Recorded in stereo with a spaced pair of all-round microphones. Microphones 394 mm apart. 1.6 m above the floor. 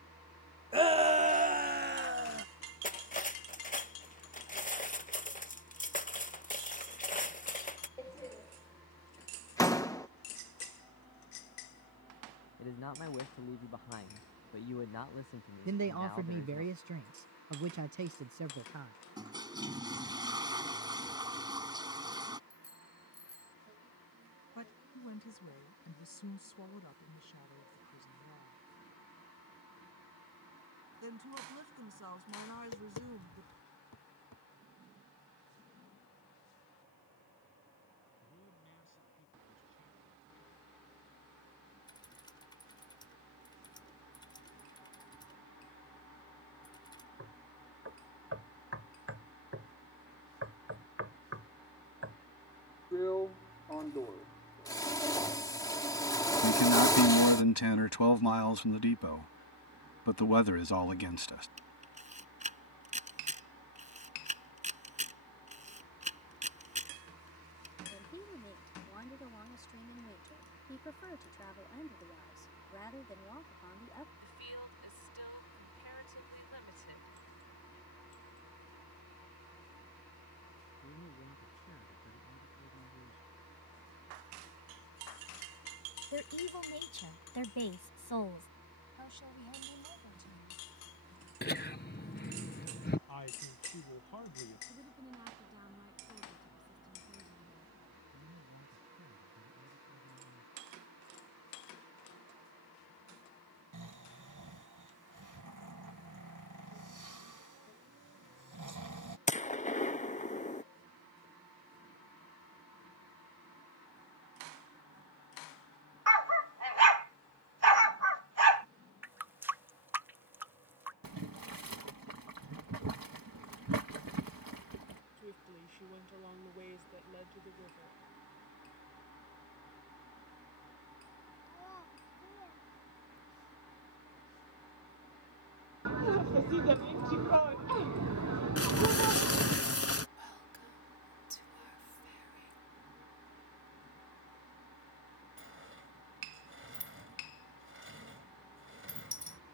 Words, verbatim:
It is not my wish to leave you behind, but you would not listen to me. Then they offered me various drinks, of which I tasted several times. But he went his way and was soon swallowed up in the shadow of the prison wall. Then to uplift themselves, mine eyes resumed the drill on door. We cannot be more than ten or twelve miles from the depot, but the weather is all against us. When he wandered along a stream in winter, he preferred to travel under the ice rather than walk upon the upper. The field is still comparatively limited. Their evil nature, their base souls. How shall we hand them over to you? I think she will hardly. It would have been an act of downright cruelty to persist in she went along the ways that led to the river. Welcome to our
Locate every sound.
0.7 s a shout: 15° right (ahead or behind); by 2.5 s 35° right (ahead or behind)
2.8 s cutlery clinking: 20° left (ahead or behind)
8.0 s a door slam: 10° left (ahead or behind)
12.6 s a man speaking: 65° left (ahead or behind)
15.7 s a man speaking: 45° right (ahead or behind)
19.2 s a toilet flushing: 10° right (ahead or behind)
22.5 s a bicycle bell: 80° left
24.6 s a woman speaking: 55° left (ahead or behind)
31.0 s a woman speaking: 50° right (ahead or behind)
32.5 s tapping: 60° left (ahead or behind)
33.9 s tapping: 60° left (ahead or behind)
38.2 s a man speaking: 30° left (ahead or behind)
41.8 s typing on a keyboard: 10° left (ahead or behind)
47.2 s knocking: 35° right (ahead or behind)
52.9 s a drill: 10° left (ahead or behind)
56.4 s a man speaking: 80° left
61.6 s a camera shutter: 15° right (ahead or behind)
67.9 s a woman speaking: 10° left (ahead or behind)
74.2 s a woman speaking: 80° right
80.8 s a man speaking: 30° left (ahead or behind)
86.1 s a woman speaking: 70° left (ahead or behind)
89.0 s a woman speaking: 85° left
91.4 s laughter: 25° left (ahead or behind)
93.1 s a woman speaking: 60° left (ahead or behind)
94.7 s a woman speaking: 10° right (ahead or behind)
98.1 s a man speaking: 45° right (ahead or behind)
103.7 s snoring: 50° right (ahead or behind)
109.3 s a gunshot: 20° left (ahead or behind)
116.1 s a dog barking: 40° right (ahead or behind)
119.0 s a running tap: 5° right (ahead or behind)
121.0 s boiling: 60° right (ahead or behind)
125.2 s a woman speaking: 20° right (ahead or behind)
131.5 s a child speaking: 5° left (ahead or behind)
135.8 s laughter: 45° right (ahead or behind)
138.6 s crumpling: 35° left (ahead or behind)
140.2 s whispering: 75° right (ahead or behind)
145.4 s a sliding door: 30° right (ahead or behind)